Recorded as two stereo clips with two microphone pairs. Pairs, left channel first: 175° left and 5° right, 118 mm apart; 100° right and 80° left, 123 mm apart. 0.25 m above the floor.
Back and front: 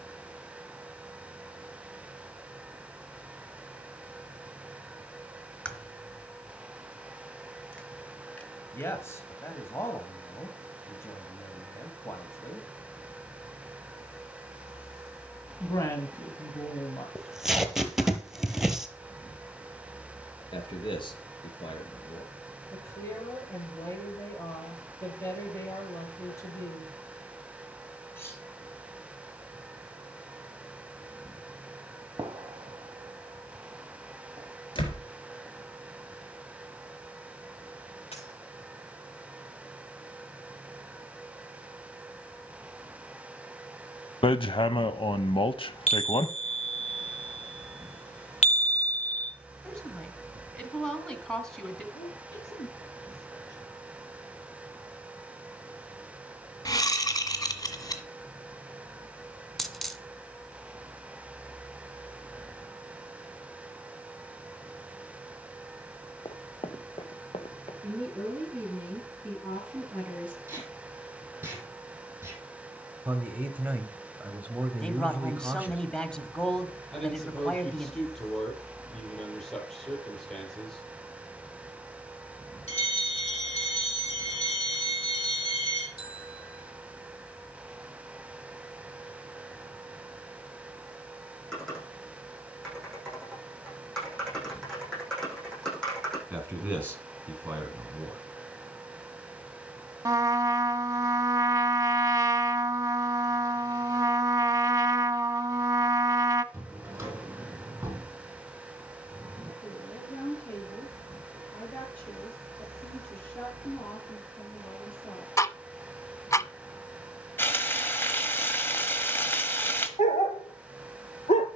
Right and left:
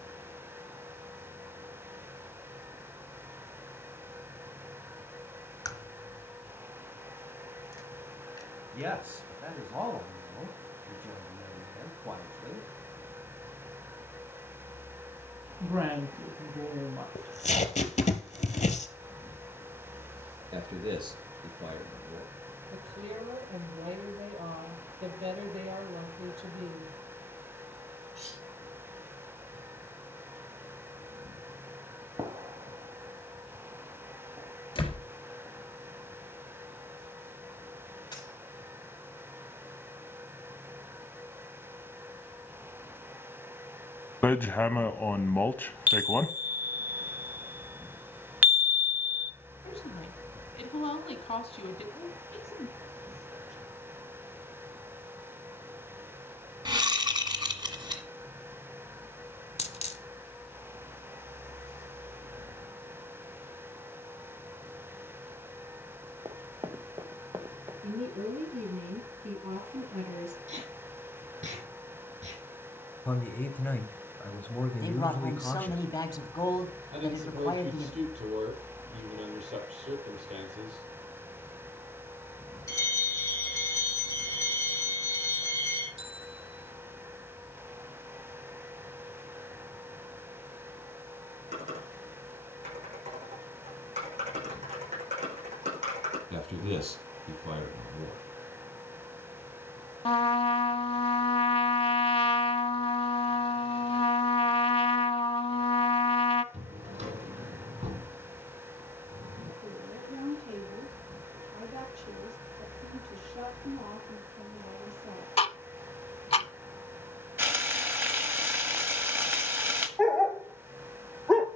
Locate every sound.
5.7 s a crack: 115° right, 1.5 m
8.7 s a man speaking: 140° left, 1.5 m
15.6 s a woman speaking: 135° left, 1.7 m
17.1 s tape being pulled: 90° right, 1.5 m
20.5 s a man speaking: 135° left, 3.5 m
22.7 s a woman speaking: 110° left, 8 m
28.1 s cutlery clinking: 105° left, 3.5 m
32.2 s a gunshot: 40° left, 1.1 m
34.8 s a door slam: 145° right, 3.5 m
38.1 s a dropped coin: 155° right, 4.5 m
44.2 s hammering: 170° right, 0.6 m
45.9 s a chime: 160° left, 0.8 m
49.6 s a woman speaking: 100° right, 2 m
51.9 s a woman speaking: 165° right, 2.5 m
56.6 s a whoosh: 125° left, 1.6 m
59.6 s a dropped coin: 95° right, 1.3 m
66.2 s running footsteps: 130° left, 1.0 m; by 67.7 s 140° left, 2.0 m
67.8 s a woman speaking: 75° left, 6 m
70.5 s tape being pulled: 70° left, 4.5 m
73.0 s a man speaking: 55° right, 0.9 m
74.8 s a man speaking: 110° right, 1.5 m
76.9 s a man speaking: 90° left, 6 m
82.7 s a bell: 165° right, 4 m
86.0 s a bell: 120° left, 6 m
91.5 s typing on a keyboard: 90° left, 8 m
96.3 s a man speaking: 65° left, 3 m
100.0 s a trumpet: 65° right, 0.5 m
106.5 s a drawer: 65° left, 3 m
109.6 s a woman speaking: 100° left, 7 m
115.4 s ticking: 125° right, 0.6 m
117.4 s frying: 130° left, 1.7 m
120.0 s a dog barking: 170° left, 1.5 m